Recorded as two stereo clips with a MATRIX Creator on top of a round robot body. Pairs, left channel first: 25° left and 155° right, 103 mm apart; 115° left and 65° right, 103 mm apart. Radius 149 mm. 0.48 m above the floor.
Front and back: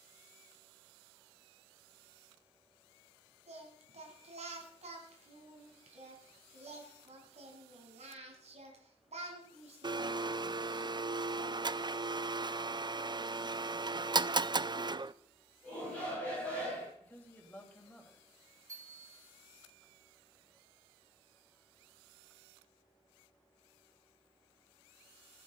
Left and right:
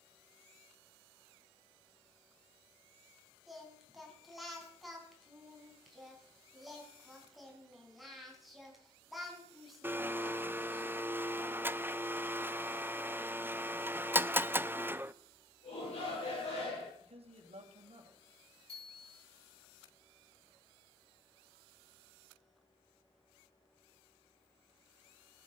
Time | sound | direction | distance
3.5 | singing | 155° right | 3 m
9.8 | a blender | 130° right | 0.6 m
15.6 | a shout | 100° left | 9.5 m
17.0 | a man speaking | 50° right | 3 m
18.7 | a bicycle bell | 140° left | 8 m